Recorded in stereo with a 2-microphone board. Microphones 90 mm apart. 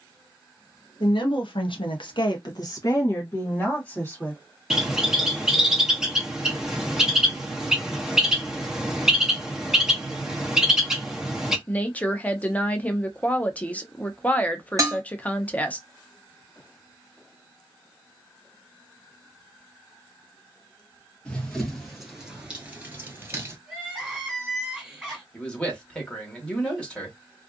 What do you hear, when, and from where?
1.0 s a woman speaking: 60° left (ahead or behind), 0.9 m; by 4.4 s 10° left (ahead or behind), 1.4 m
4.7 s a bird: 5° right (ahead or behind), 0.7 m
11.7 s a woman speaking: 15° left (ahead or behind), 0.5 m
14.8 s dishes clattering: 35° right (ahead or behind), 0.9 m
21.2 s running footsteps: 10° left (ahead or behind), 1.4 m; by 23.6 s 25° right (ahead or behind), 1.2 m
23.7 s crying: 5° right (ahead or behind), 1.6 m
25.3 s a man speaking: 10° left (ahead or behind), 1.5 m